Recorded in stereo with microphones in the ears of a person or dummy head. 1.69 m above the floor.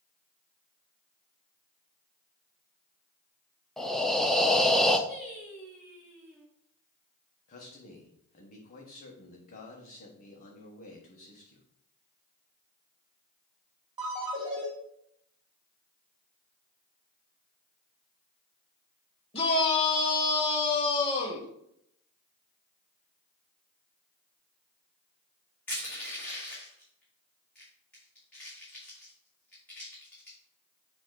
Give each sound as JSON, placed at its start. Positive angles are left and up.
{"t": 3.8, "sound": "breathing", "side_deg": 5, "distance_m": 0.6}
{"t": 5.1, "sound": "singing", "side_deg": 0, "distance_m": 4.0}
{"t": 7.5, "sound": "a man speaking", "side_deg": 40, "distance_m": 1.3}
{"t": 14.0, "sound": "a ringtone", "side_deg": -25, "distance_m": 1.3}
{"t": 19.3, "sound": "a shout", "side_deg": 30, "distance_m": 1.8}
{"t": 25.7, "sound": "crushing", "side_deg": 10, "distance_m": 2.5}